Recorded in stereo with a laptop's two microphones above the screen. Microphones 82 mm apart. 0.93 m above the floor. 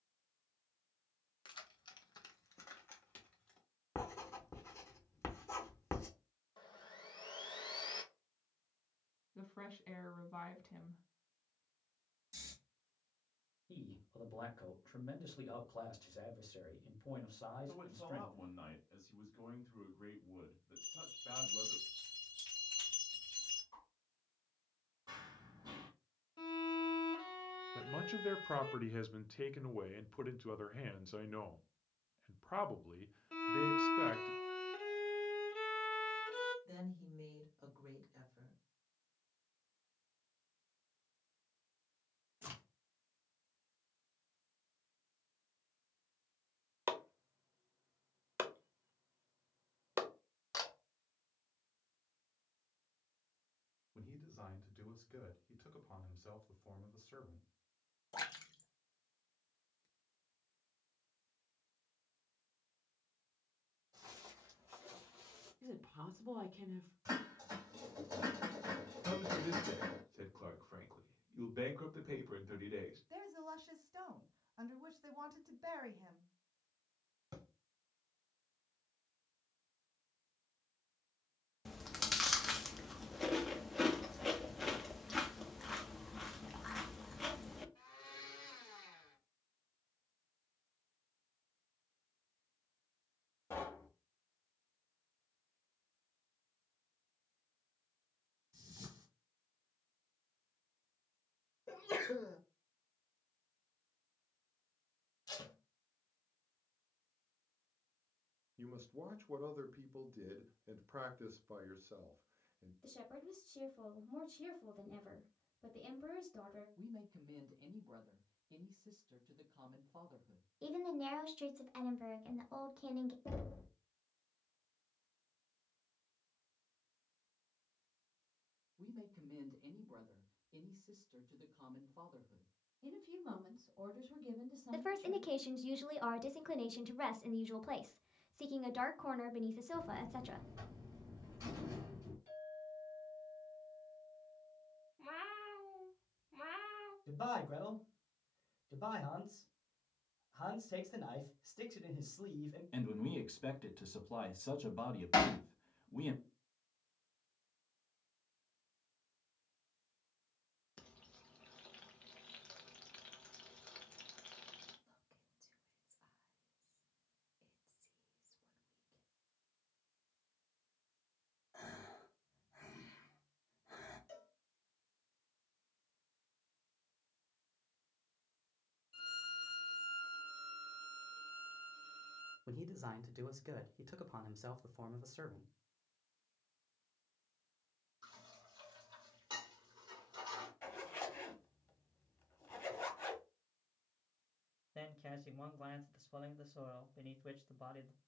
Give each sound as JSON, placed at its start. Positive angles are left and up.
{"t": 1.4, "sound": "keys jangling", "side_deg": 80, "distance_m": 0.7}
{"t": 4.0, "sound": "writing", "side_deg": 35, "distance_m": 1.0}
{"t": 6.6, "sound": "sawing", "side_deg": 70, "distance_m": 0.6}
{"t": 9.3, "sound": "a woman speaking", "side_deg": 15, "distance_m": 1.3}
{"t": 12.3, "sound": "snoring", "side_deg": -40, "distance_m": 1.5}
{"t": 13.7, "sound": "a man speaking", "side_deg": 50, "distance_m": 1.2}
{"t": 17.7, "sound": "a man speaking", "side_deg": 40, "distance_m": 1.2}
{"t": 20.8, "sound": "a bell", "side_deg": -70, "distance_m": 1.8}
{"t": 23.7, "sound": "a whoosh", "side_deg": 70, "distance_m": 1.2}
{"t": 25.1, "sound": "running footsteps", "side_deg": -55, "distance_m": 1.7}
{"t": 26.4, "sound": "a violin", "side_deg": 70, "distance_m": 1.2}
{"t": 27.8, "sound": "a man speaking", "side_deg": 15, "distance_m": 0.6}
{"t": 33.3, "sound": "a violin", "side_deg": 10, "distance_m": 0.6}
{"t": 36.6, "sound": "a woman speaking", "side_deg": -30, "distance_m": 1.7}
{"t": 42.4, "sound": "a crack", "side_deg": -25, "distance_m": 0.9}
{"t": 46.9, "sound": "chopping", "side_deg": -30, "distance_m": 0.8}
{"t": 50.5, "sound": "a camera shutter", "side_deg": 45, "distance_m": 0.9}
{"t": 54.0, "sound": "a man speaking", "side_deg": 20, "distance_m": 1.1}
{"t": 58.1, "sound": "a splash", "side_deg": 55, "distance_m": 0.9}
{"t": 63.9, "sound": "footsteps", "side_deg": -50, "distance_m": 1.5}
{"t": 65.6, "sound": "a woman speaking", "side_deg": -25, "distance_m": 0.7}
{"t": 67.0, "sound": "dishes clattering", "side_deg": -40, "distance_m": 2.0}
{"t": 69.0, "sound": "a man speaking", "side_deg": -50, "distance_m": 1.5}
{"t": 73.1, "sound": "a woman speaking", "side_deg": -50, "distance_m": 0.9}
{"t": 77.3, "sound": "a thud", "side_deg": -55, "distance_m": 1.2}
{"t": 81.7, "sound": "chewing", "side_deg": 0, "distance_m": 0.5}
{"t": 87.8, "sound": "a blender", "side_deg": 70, "distance_m": 1.8}
{"t": 93.5, "sound": "knocking", "side_deg": 30, "distance_m": 0.8}
{"t": 98.5, "sound": "a whoosh", "side_deg": -40, "distance_m": 1.9}
{"t": 101.7, "sound": "a sneeze", "side_deg": 30, "distance_m": 1.3}
{"t": 105.3, "sound": "tape being pulled", "side_deg": 50, "distance_m": 0.6}
{"t": 108.6, "sound": "a man speaking", "side_deg": -30, "distance_m": 0.6}
{"t": 112.8, "sound": "a woman speaking", "side_deg": 5, "distance_m": 1.4}
{"t": 116.8, "sound": "a man speaking", "side_deg": -60, "distance_m": 1.4}
{"t": 120.6, "sound": "a woman speaking", "side_deg": -10, "distance_m": 0.8}
{"t": 123.2, "sound": "knocking", "side_deg": 35, "distance_m": 0.8}
{"t": 128.8, "sound": "a man speaking", "side_deg": -55, "distance_m": 1.6}
{"t": 132.8, "sound": "a woman speaking", "side_deg": -60, "distance_m": 2.0}
{"t": 134.7, "sound": "a woman speaking", "side_deg": -5, "distance_m": 0.5}
{"t": 139.7, "sound": "a buzzer", "side_deg": -45, "distance_m": 1.8}
{"t": 142.3, "sound": "a clink", "side_deg": -30, "distance_m": 2.0}
{"t": 145.0, "sound": "a cat meowing", "side_deg": -5, "distance_m": 0.6}
{"t": 147.1, "sound": "a man speaking", "side_deg": 50, "distance_m": 1.3}
{"t": 152.7, "sound": "a man speaking", "side_deg": 20, "distance_m": 1.3}
{"t": 155.1, "sound": "hammering", "side_deg": 55, "distance_m": 0.8}
{"t": 160.8, "sound": "frying", "side_deg": 15, "distance_m": 0.6}
{"t": 164.9, "sound": "whispering", "side_deg": -35, "distance_m": 1.3}
{"t": 171.5, "sound": "a gasp", "side_deg": 40, "distance_m": 1.1}
{"t": 174.1, "sound": "a cowbell", "side_deg": 30, "distance_m": 1.6}
{"t": 178.9, "sound": "a violin", "side_deg": 80, "distance_m": 1.3}
{"t": 182.5, "sound": "a man speaking", "side_deg": -45, "distance_m": 0.7}
{"t": 188.0, "sound": "dishes clattering", "side_deg": -70, "distance_m": 1.6}
{"t": 190.6, "sound": "a zipper", "side_deg": 35, "distance_m": 1.4}
{"t": 194.8, "sound": "a man speaking", "side_deg": 5, "distance_m": 0.8}